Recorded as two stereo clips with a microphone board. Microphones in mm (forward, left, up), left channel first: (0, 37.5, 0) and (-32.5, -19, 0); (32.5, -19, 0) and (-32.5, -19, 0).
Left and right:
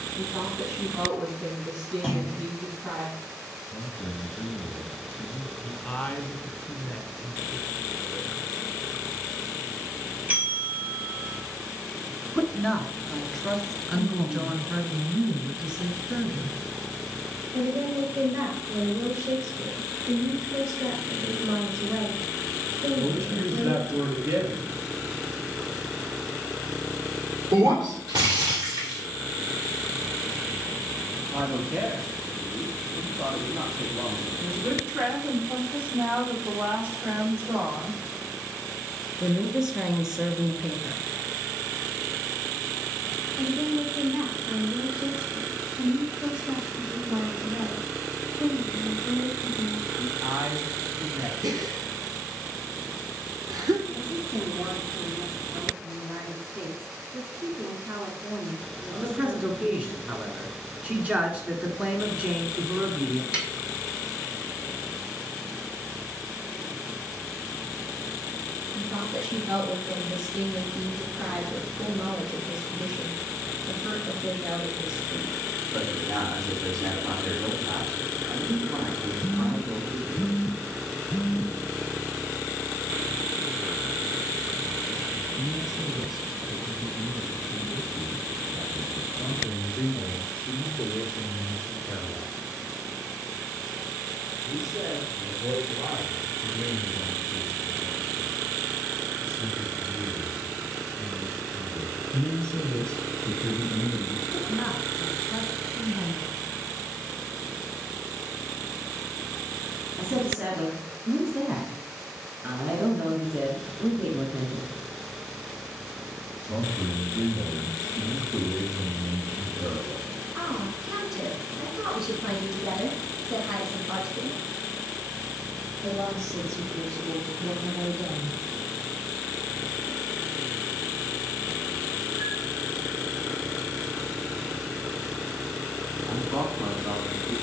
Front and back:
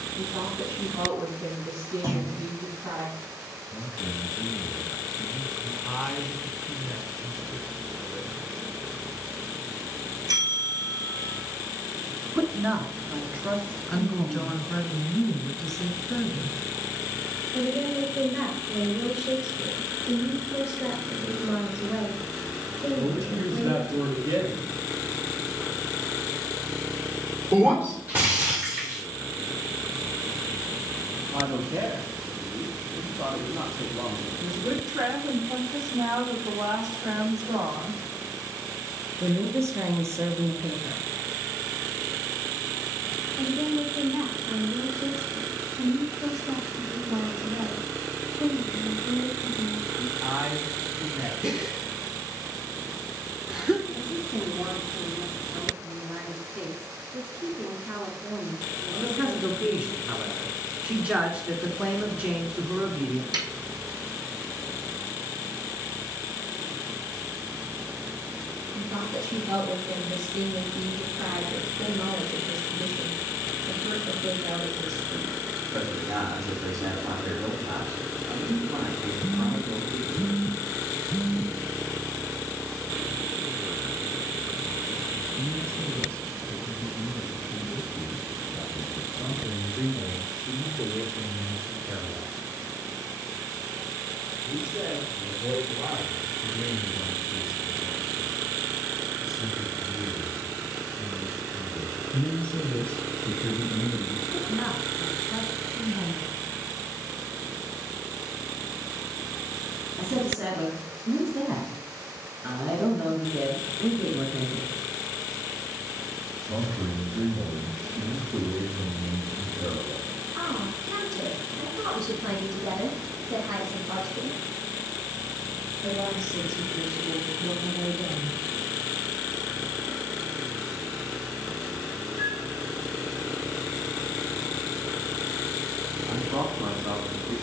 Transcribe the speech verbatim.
She thought that she thought it would have been the skin and Jesus cried. I see that in Scripture. Put not thy trust Uncle John Harvey knew what to say further. And when they came back to Will Shakespeare, the youthful step of his mind's way. We'll just use that word again. What? I don't care. We thought it would not take long. There's a good tramp in front of us now that the last tram's gone. When Mavis rang is serving the paper. And then they came back to Will Shakespeare, and you pushed up to his mind's way. I connect. Everything wanted to live in the United States was keeping California. On the present occasion, however, she judged that the claim of Jane to her obedience the thought that she felt within the sting of being deprived of full knowledge of his condition, the hurt of being out of his street. But the gods, if they stand upon their hilltops, I wouldn't mind being my guilty. He said, the voice loud, the rain was on the face of the water. Something weird in this condition. And then he said this, she couldn't believe. But not to trust in him. I said to Sadler, who's that? I don't know, he said. We think we're thinking. Suffering dreaming seems away from me in parallel. Ah, Captain, I thought we should find you together, said Hyacinth Botchkin. The last six weeks ago, what have I done? I brought myself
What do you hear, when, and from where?
0.2 s a woman speaking: 160° left, 5 m
2.0 s a clunk: 160° left, 3 m
3.6 s a man speaking: 70° left, 1.5 m
5.6 s a man speaking: 90° left, 1.1 m
10.3 s a bell: 175° left, 2.5 m
12.3 s a woman speaking: 145° left, 1.2 m
13.9 s a woman speaking: 65° right, 1.3 m
17.5 s a woman speaking: 105° right, 2.5 m
23.0 s a woman speaking: 160° right, 2 m
27.5 s breaking glass: 120° right, 3 m
31.3 s a man speaking: 170° left, 3 m
34.4 s a woman speaking: 175° left, 5 m
39.2 s a woman speaking: 160° left, 1.4 m
43.4 s a woman speaking: 165° left, 2.5 m
50.0 s a man speaking: 130° right, 1.6 m
51.4 s a gasp: 105° right, 1.2 m
53.9 s a woman speaking: 140° right, 1.7 m
58.9 s a man speaking: 150° right, 1.2 m
63.3 s a snare drum: 165° left, 1.8 m
68.8 s a woman speaking: 160° left, 5.5 m
75.7 s a man speaking: 150° right, 4.5 m
79.2 s a phone buzzing: 65° left, 0.5 m
85.4 s a man speaking: 45° right, 1.4 m
89.1 s a man speaking: 120° left, 1.8 m
94.5 s a man speaking: 115° right, 3 m
96.4 s a man speaking: 100° right, 1.5 m
102.1 s a man speaking: 15° left, 1.4 m
104.3 s a woman speaking: 55° left, 1.4 m
110.0 s a woman speaking: 155° right, 1.8 m
116.4 s a man speaking: 175° right, 4 m
120.3 s a woman speaking: 160° left, 5 m
125.8 s a woman speaking: 155° right, 3.5 m
132.2 s a flute: 160° right, 4.5 m
136.1 s a man speaking: 175° left, 4.5 m